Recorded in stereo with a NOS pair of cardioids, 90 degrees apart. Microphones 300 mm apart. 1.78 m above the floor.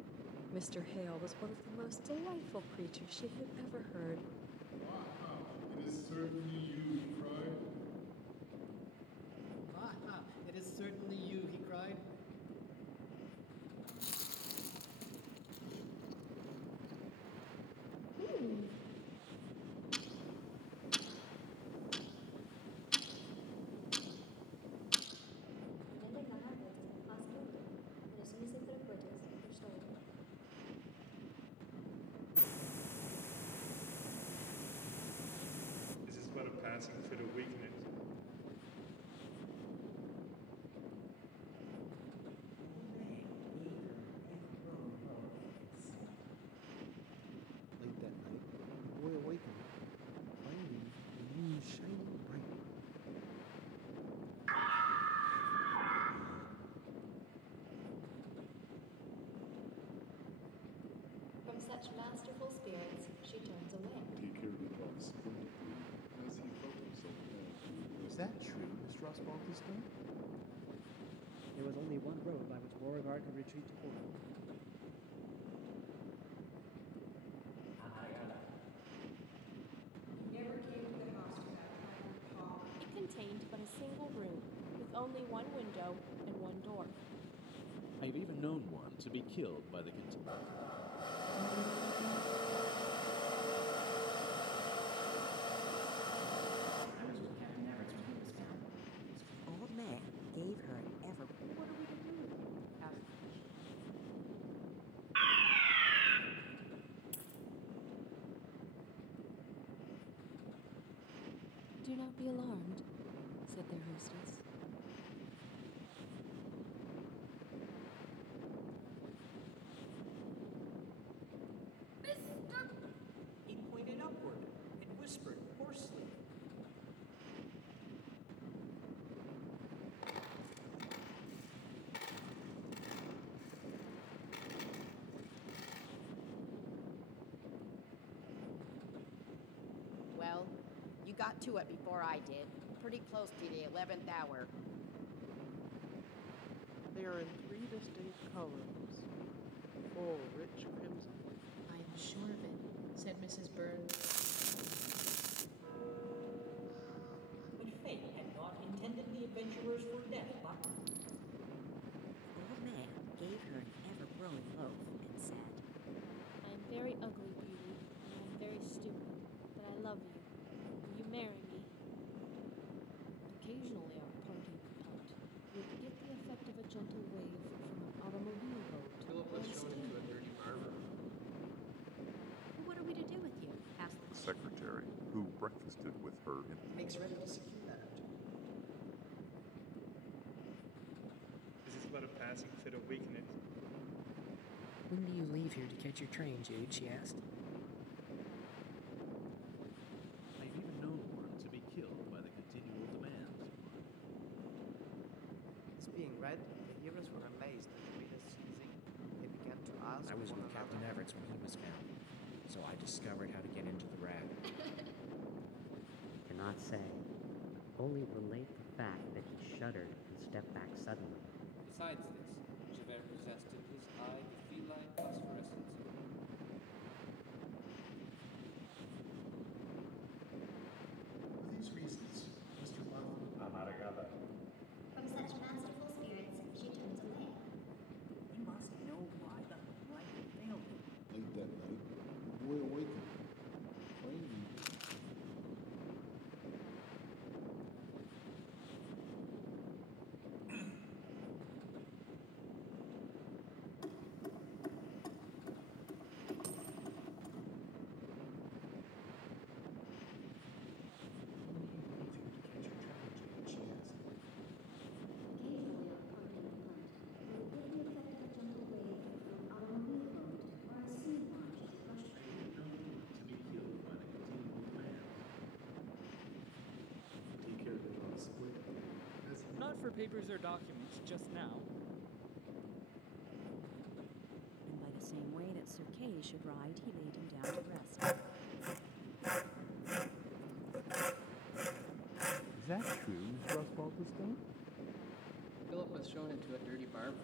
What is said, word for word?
Mister Hale was one of the most delightful creatures she had ever heard. Wow, it is certainly you, he cried. Ah, it is certainly you, he cried. Hmm. This is but a passing fit of weakness. Late that night, the boy awakened, finding the moon shining bright. From such masterful spirits, she turns away. He carried it off splendidly as he felt himself now. Was that true, Mister Osbaldistone? There was only one road by which Beauregard could retreat to Portland. He never came to the house without having a call. It contained but a single room, with only one window and one door. I've even known one to be killed by the container. Old man gave her an ever. What are we to do? Ask. Do not be alarmed, said their hostess. He pointed upward and whispered hoarsely. Well, you got to it before I did. Pretty close to the eleventh hour. They are in three distinct colors. Full, rich crimson. I am sure of it, said Missus Burns. But fate had not intended the adventurers for death, but... Old man gave her an ever-growing loaf and said, I am very ugly, Beauty, and I am very stupid, but I love you. Will you marry me? Occasionally our parting punt would get the effect of a gentle wave from an automobile boat. Philip was shown into a dirty bar room. What are we to do with you? Asked the secretary, who breakfasted with her in... Makes ready to secure that out. This is but a passing fit of weakness. When do you leave here to catch your train, Jude? She asked. I've even known one to be killed by the continual demands. This being read, the hearers were amazed at the reader's seizing. They began to ask... I was with Captain Everts when he was found, so I discovered how to get into the rag. Cannot say. Only relate the fact that he shuddered and stepped back suddenly. Besides this, Javert possessed in his eye the feline phosphorescence. For these reasons, Mister Marlowe... Amaragada. From such masterful spirits, she turns away. He must know why the light failed him. Late that night, the boy awakened, finding... Not for papers or documents, just now. And by the same way that Sir Kay should ride, he laid him down to rest. Is that true, Mister Osbaldistone? Philip was shown into a dirty bar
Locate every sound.
0.5 s a woman speaking: straight ahead, 1.4 m
4.8 s a man speaking: 50° left, 10 m
9.7 s a man speaking: 40° left, 3 m
13.9 s chewing: 30° left, 3 m
19.9 s ticking: straight ahead, 2.5 m
25.9 s a woman speaking: 15° left, 7 m
32.4 s a hiss: 10° left, 0.9 m
36.1 s a man speaking: 35° right, 4.5 m
42.5 s a woman speaking: 35° left, 8.5 m
47.8 s a man speaking: 65° right, 0.5 m
54.5 s a scream: 45° right, 6.5 m
61.5 s a woman speaking: 20° right, 6.5 m
64.1 s a man speaking: 25° left, 4 m
68.0 s a man speaking: 10° left, 2.5 m
71.6 s a man speaking: 35° right, 1.0 m
77.8 s a man speaking: 10° left, 9.5 m
80.2 s a woman speaking: 65° left, 7 m
82.8 s a woman speaking: 20° right, 1.7 m
88.0 s a man speaking: 20° left, 1.0 m
90.3 s a blender: 15° left, 4.5 m
97.0 s a man speaking: 60° right, 4 m
99.3 s a woman speaking: 10° left, 0.9 m
101.5 s a woman speaking: 60° right, 1.9 m
105.2 s a fire alarm: 45° right, 2.5 m
107.1 s a dropped coin: 20° left, 6 m
111.8 s a woman speaking: 20° left, 0.9 m
122.0 s a shout: 45° right, 2.5 m
123.5 s a man speaking: 65° right, 5 m
130.0 s a dropped coin: 35° left, 3.5 m
140.1 s a woman speaking: 60° left, 0.9 m
146.9 s a woman speaking: 5° left, 0.9 m
151.7 s a woman speaking: 40° right, 3.5 m
153.9 s frying: 60° right, 0.6 m
155.6 s a bell: 60° right, 8.5 m
157.6 s a man speaking: 20° right, 8.5 m
160.6 s a clink: 30° right, 2.5 m
162.2 s a woman speaking: 40° right, 1.0 m
166.4 s a woman speaking: 20° left, 0.8 m
173.3 s a woman speaking: 20° left, 3 m
179.1 s a man speaking: 65° right, 6 m
182.6 s a woman speaking: 55° right, 1.4 m
184.1 s a man speaking: 10° right, 0.6 m
186.7 s a man speaking: 65° right, 5 m
191.7 s a man speaking: 35° right, 2.5 m
194.9 s a man speaking: 40° left, 0.7 m
200.4 s a man speaking: 60° left, 1.5 m
205.8 s a man speaking: 70° right, 1.8 m
210.1 s a man speaking: 35° left, 1.5 m
214.4 s laughter: 65° right, 2 m
216.1 s a man speaking: 45° left, 1.0 m
221.7 s a man speaking: 20° left, 3 m
225.0 s a pop: 30° left, 4 m
231.4 s a man speaking: 45° left, 8 m
233.4 s a man speaking: 5° left, 10 m
235.0 s a woman speaking: 45° left, 10 m
238.3 s a man speaking: 5° left, 5 m
241.1 s a man speaking: 20° left, 3.5 m
244.6 s crumpling: 60° left, 1.3 m
250.5 s throat clearing: 5° right, 5.5 m
253.8 s keys jangling: 15° left, 3.5 m
256.4 s a dropped coin: 70° right, 4 m
261.4 s a man speaking: 25° left, 8 m
265.3 s a woman speaking: 65° left, 5.5 m
272.1 s a man speaking: 45° right, 9.5 m
277.4 s a man speaking: 55° right, 6.5 m
279.6 s a man speaking: 40° right, 0.6 m
284.7 s a woman speaking: 45° right, 0.6 m
287.4 s sawing: straight ahead, 1.7 m
292.6 s a man speaking: 5° left, 0.6 m
295.7 s a man speaking: straight ahead, 3 m